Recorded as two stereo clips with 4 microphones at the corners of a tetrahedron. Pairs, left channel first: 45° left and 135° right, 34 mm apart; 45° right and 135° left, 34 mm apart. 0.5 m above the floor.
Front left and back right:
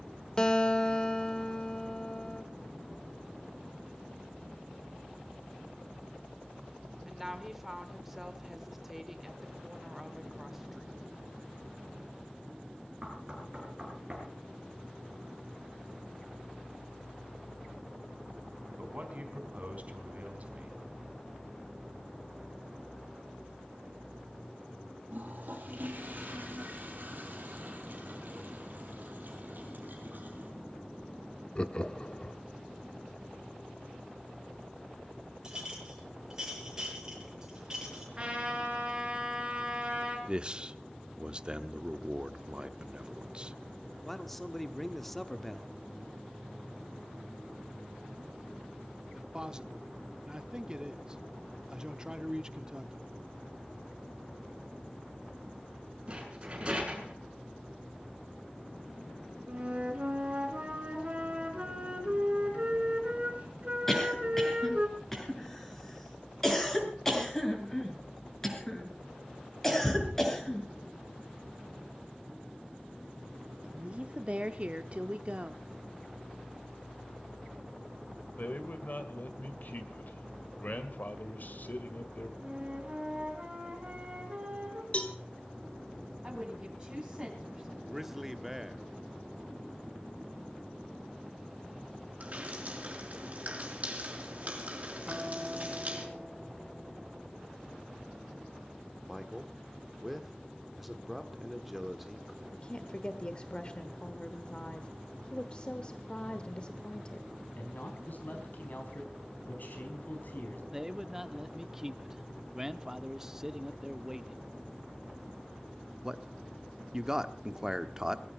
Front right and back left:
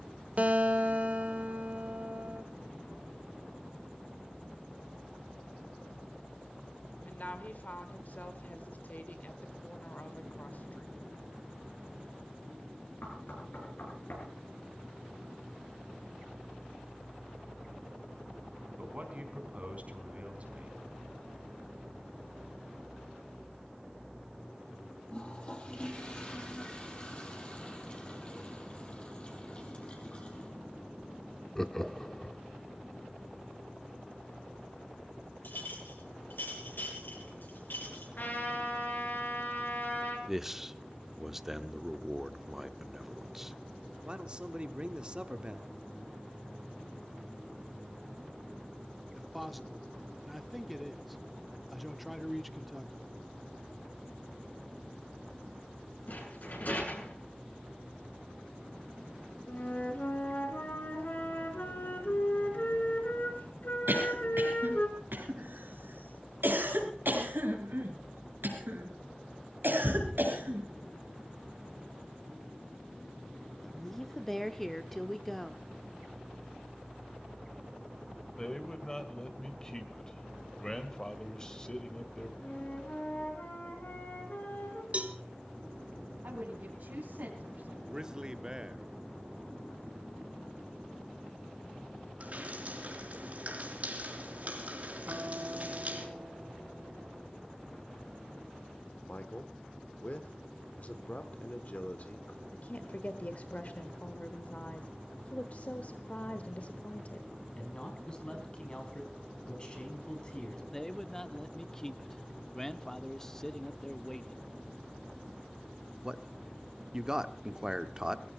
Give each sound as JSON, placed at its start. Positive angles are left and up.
{"t": 0.4, "sound": "a guitar", "azimuth_deg": 110, "distance_m": 1.7}
{"t": 7.1, "sound": "a woman speaking", "azimuth_deg": -55, "distance_m": 1.7}
{"t": 13.0, "sound": "knocking", "azimuth_deg": -70, "distance_m": 7.5}
{"t": 18.8, "sound": "a man speaking", "azimuth_deg": 180, "distance_m": 4.0}
{"t": 25.1, "sound": "a toilet flushing", "azimuth_deg": -105, "distance_m": 4.0}
{"t": 31.6, "sound": "laughter", "azimuth_deg": 20, "distance_m": 1.0}
{"t": 35.4, "sound": "a clink", "azimuth_deg": -65, "distance_m": 8.5}
{"t": 38.2, "sound": "a trumpet", "azimuth_deg": -75, "distance_m": 5.5}
{"t": 40.3, "sound": "a man speaking", "azimuth_deg": -160, "distance_m": 0.8}
{"t": 44.0, "sound": "a man speaking", "azimuth_deg": 125, "distance_m": 1.1}
{"t": 49.1, "sound": "a man speaking", "azimuth_deg": -145, "distance_m": 0.8}
{"t": 56.1, "sound": "a rattle", "azimuth_deg": -75, "distance_m": 7.5}
{"t": 59.5, "sound": "a flute", "azimuth_deg": -85, "distance_m": 3.0}
{"t": 63.9, "sound": "a cough", "azimuth_deg": 125, "distance_m": 5.5}
{"t": 73.6, "sound": "a woman speaking", "azimuth_deg": -130, "distance_m": 0.8}
{"t": 78.4, "sound": "a man speaking", "azimuth_deg": 25, "distance_m": 2.0}
{"t": 82.4, "sound": "a flute", "azimuth_deg": -80, "distance_m": 4.5}
{"t": 84.9, "sound": "a cowbell", "azimuth_deg": 90, "distance_m": 2.0}
{"t": 86.2, "sound": "a woman speaking", "azimuth_deg": 155, "distance_m": 3.5}
{"t": 87.9, "sound": "a man speaking", "azimuth_deg": 155, "distance_m": 0.8}
{"t": 92.2, "sound": "dripping", "azimuth_deg": 180, "distance_m": 5.0}
{"t": 95.1, "sound": "a guitar", "azimuth_deg": 160, "distance_m": 1.8}
{"t": 99.1, "sound": "a man speaking", "azimuth_deg": -50, "distance_m": 1.3}
{"t": 102.5, "sound": "a woman speaking", "azimuth_deg": -10, "distance_m": 1.2}
{"t": 107.6, "sound": "a man speaking", "azimuth_deg": 15, "distance_m": 4.5}
{"t": 110.7, "sound": "a man speaking", "azimuth_deg": -95, "distance_m": 0.6}
{"t": 116.0, "sound": "a man speaking", "azimuth_deg": 175, "distance_m": 1.0}